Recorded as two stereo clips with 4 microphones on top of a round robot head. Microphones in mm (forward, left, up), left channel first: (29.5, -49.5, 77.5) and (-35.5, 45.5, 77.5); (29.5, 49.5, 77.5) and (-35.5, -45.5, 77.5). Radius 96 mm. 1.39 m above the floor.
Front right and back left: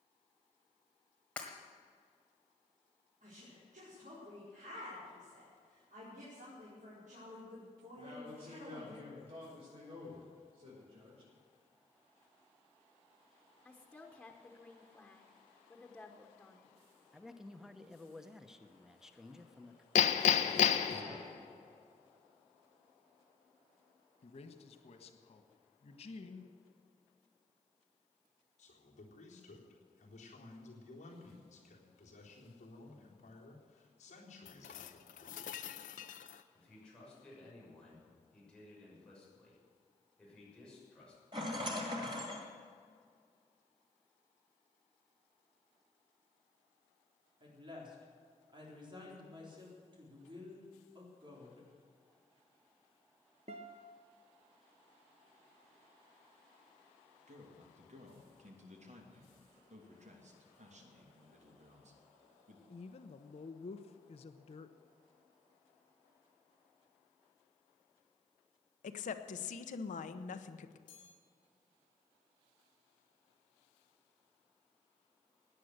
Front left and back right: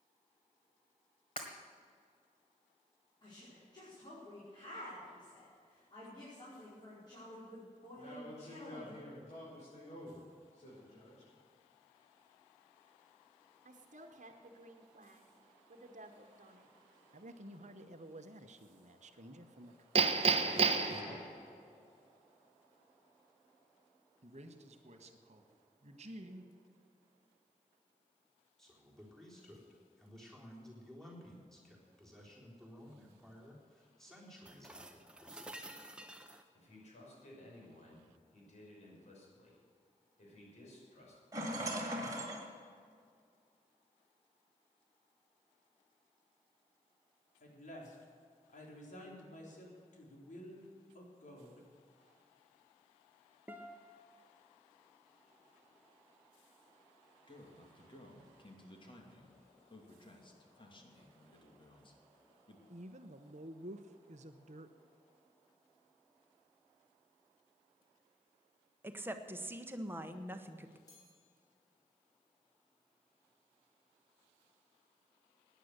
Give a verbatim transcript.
I should just hope we had, he said. I'd give something for a jolly good boy. Now let's sit down here and talk this thing over, said the judge. I still kept the green flag with a dove hooked on it. I reckon you hardly ever was at a shooting match, stranger, from the... He raised his voice and called, Eugene! So the priesthood and the shrines of the Olympians kept possession of the Roman Empire centuries ago. If he trusted anyone, he did it implicitly. If he distrusted... At last, I resigned myself to the will of God. Girl after girl came to the tribune, overdressed, fashioning little girls. With even the low roof is of dirt. Except deceit and lying, nothing could...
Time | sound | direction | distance
1.4 | breaking glass | 20° left | 1.4 m
3.2 | a woman speaking | 110° left | 5 m
8.0 | a man speaking | 85° left | 5 m
13.7 | a woman speaking | 140° right | 1.3 m
17.1 | a man speaking | 150° right | 1.0 m
19.9 | hammering | 80° right | 1.0 m
24.2 | a man speaking | 90° right | 1.5 m
28.6 | a man speaking | 30° right | 4 m
34.5 | dishes clattering | 40° right | 0.6 m
36.5 | a man speaking | 25° left | 6.5 m
41.3 | a rattle | 175° left | 1.9 m
47.4 | a woman speaking | 70° left | 4 m
53.5 | a guitar | 160° left | 0.9 m
57.3 | a man speaking | 105° left | 2.5 m
62.7 | a woman speaking | 95° right | 0.7 m
68.8 | a woman speaking | 50° right | 1.1 m
70.9 | a chime | 5° right | 7.5 m